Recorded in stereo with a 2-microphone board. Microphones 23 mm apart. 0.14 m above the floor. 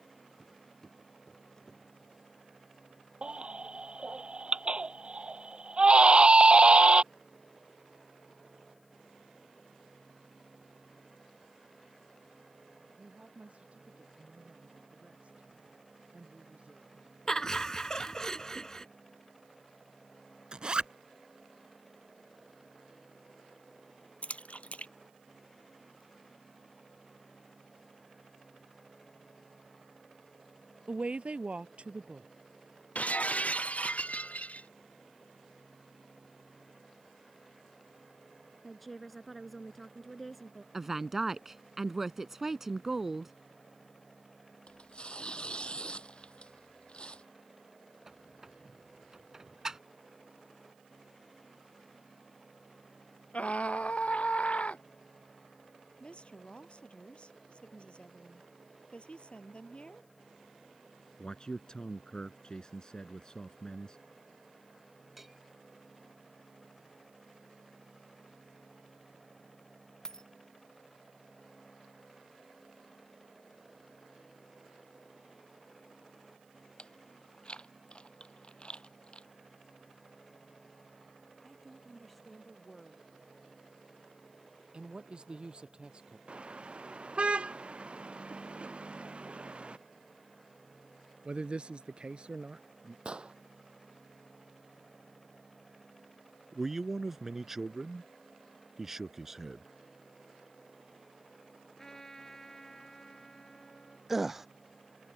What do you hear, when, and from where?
0.4 s footsteps: 10° left (ahead or behind); by 2.2 s 25° left (ahead or behind)
3.2 s a baby crying: 50° right (ahead or behind)
13.0 s a woman speaking: 65° right (ahead or behind)
17.3 s laughter: 25° left (ahead or behind)
20.5 s a zipper: 40° right (ahead or behind)
24.2 s a splash: 70° left (ahead or behind)
30.9 s a woman speaking: 60° right (ahead or behind)
33.0 s breaking glass: 85° left
38.6 s a woman speaking: 5° left (ahead or behind)
40.7 s a woman speaking: 15° right (ahead or behind)
44.7 s tearing paper: 50° left (ahead or behind)
48.1 s a squeak: 25° right (ahead or behind)
53.3 s a scream: 65° left (ahead or behind)
56.0 s a woman speaking: 50° left (ahead or behind)
61.2 s a man speaking: 35° left (ahead or behind)
65.2 s a bell: 10° right (ahead or behind)
70.0 s a dropped coin: 25° left (ahead or behind)
76.8 s chewing: 45° left (ahead or behind)
81.4 s a woman speaking: centre (ahead or behind)
84.7 s a man speaking: 45° right (ahead or behind)
86.3 s a car horn: 55° right (ahead or behind)
91.2 s a man speaking: 50° right (ahead or behind)
93.0 s an explosion: 45° right (ahead or behind)
96.5 s a man speaking: 15° right (ahead or behind)
101.8 s a trumpet: 20° left (ahead or behind)
104.1 s a gasp: 15° right (ahead or behind)